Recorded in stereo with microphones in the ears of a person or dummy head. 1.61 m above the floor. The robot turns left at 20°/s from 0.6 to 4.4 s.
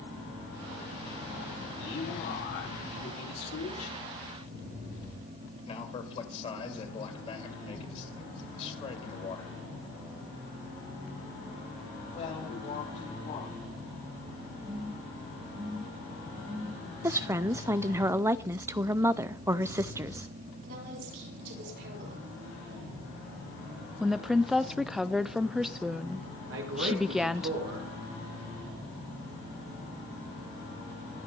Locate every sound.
1.8 s a man speaking: 140° left, 4.5 m; by 4.0 s 100° left, 4.5 m
5.7 s a man speaking: 35° left (ahead or behind), 2.5 m
12.1 s a woman speaking: 45° left (ahead or behind), 6.5 m
14.6 s a phone buzzing: 35° right (ahead or behind), 4.5 m
17.0 s a woman speaking: 15° right (ahead or behind), 0.5 m
20.6 s a woman speaking: 75° right (ahead or behind), 8.5 m
24.0 s a woman speaking: centre (ahead or behind), 0.6 m
26.5 s a man speaking: 80° right, 2.5 m